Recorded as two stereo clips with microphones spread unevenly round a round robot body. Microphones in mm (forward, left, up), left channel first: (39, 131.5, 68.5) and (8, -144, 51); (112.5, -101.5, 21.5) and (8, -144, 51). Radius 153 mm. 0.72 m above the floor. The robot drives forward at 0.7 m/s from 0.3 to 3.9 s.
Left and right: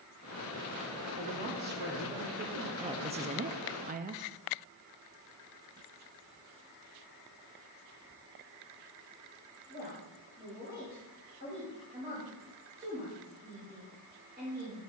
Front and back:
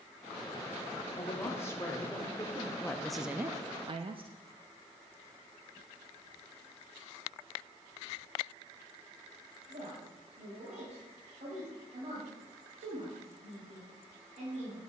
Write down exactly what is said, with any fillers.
I will not swear that. What, this is in it? I asked. Well, wait. Okay, come on. Two more. I mean,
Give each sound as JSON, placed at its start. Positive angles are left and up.
{"t": 1.2, "sound": "a woman speaking", "azimuth_deg": -40, "distance_m": 2.5}
{"t": 2.8, "sound": "a woman speaking", "azimuth_deg": -30, "distance_m": 0.8}
{"t": 9.7, "sound": "a woman speaking", "azimuth_deg": -155, "distance_m": 5.0}